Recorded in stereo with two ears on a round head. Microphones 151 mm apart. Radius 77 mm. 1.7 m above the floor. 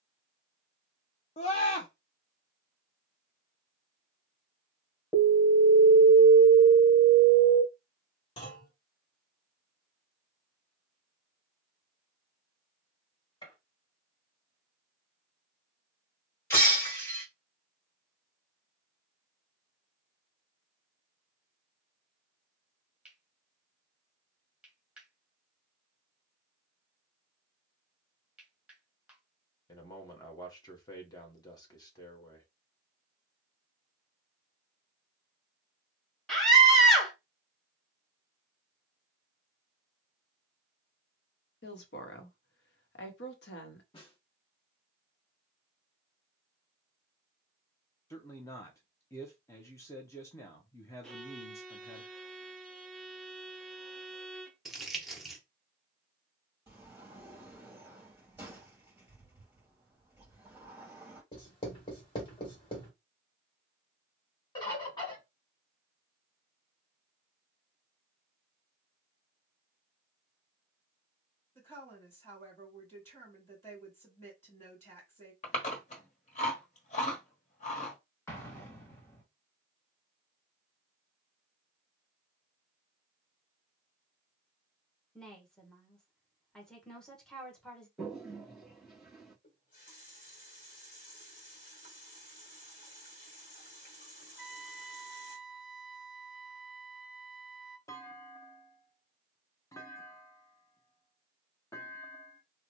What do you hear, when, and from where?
1.4 s a scream: 40° left (ahead or behind), 0.6 m
5.1 s an alarm: 15° right (ahead or behind), 1.1 m
8.4 s a clunk: 30° left (ahead or behind), 1.8 m
13.4 s a gunshot: 30° left (ahead or behind), 1.9 m
16.5 s breaking glass: 15° left (ahead or behind), 2.5 m
23.1 s cutlery clinking: 5° right (ahead or behind), 1.4 m
29.7 s a man speaking: 25° left (ahead or behind), 1.1 m
36.3 s a scream: centre (ahead or behind), 2 m
41.6 s a woman speaking: 70° left (ahead or behind), 0.9 m
43.9 s a snare drum: 30° left (ahead or behind), 1.3 m
48.1 s a man speaking: 20° left (ahead or behind), 0.7 m
51.0 s a violin: 5° left (ahead or behind), 0.7 m
54.6 s crumpling: centre (ahead or behind), 0.9 m
56.7 s a sliding door: 10° right (ahead or behind), 2.5 m
61.3 s writing: 30° left (ahead or behind), 1.7 m
64.5 s a bird: 25° left (ahead or behind), 2.0 m
71.5 s a woman speaking: 15° left (ahead or behind), 2.5 m
75.4 s chewing: 40° left (ahead or behind), 1.1 m
78.3 s an explosion: 15° left (ahead or behind), 1.1 m
85.2 s a woman speaking: 5° left (ahead or behind), 1.2 m
88.0 s a toilet flushing: centre (ahead or behind), 2.0 m
89.4 s a running tap: 50° left (ahead or behind), 1.4 m
94.4 s a trumpet: 5° right (ahead or behind), 0.6 m
97.9 s a clunk: 15° left (ahead or behind), 0.6 m